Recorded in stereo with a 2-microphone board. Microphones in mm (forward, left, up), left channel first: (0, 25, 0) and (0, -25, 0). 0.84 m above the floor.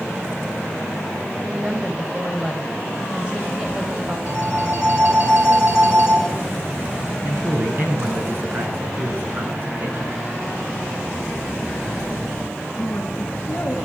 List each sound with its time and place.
1.4 s a woman speaking: 15° right (ahead or behind), 3.5 m
4.3 s a phone ringing: 40° right (ahead or behind), 8.5 m
7.2 s a man speaking: 45° right (ahead or behind), 9.5 m
12.8 s a man speaking: 30° left (ahead or behind), 4.5 m